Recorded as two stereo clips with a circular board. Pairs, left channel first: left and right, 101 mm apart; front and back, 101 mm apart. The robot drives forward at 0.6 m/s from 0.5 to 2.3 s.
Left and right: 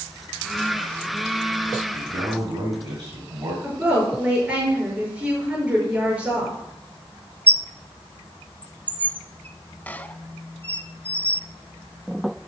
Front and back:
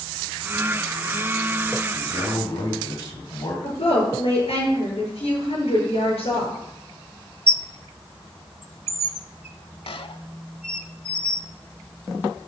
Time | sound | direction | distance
1.9 | a man speaking | 35° right | 4.5 m
3.6 | a woman speaking | 15° right | 5.5 m
7.5 | a squeak | 15° left | 0.6 m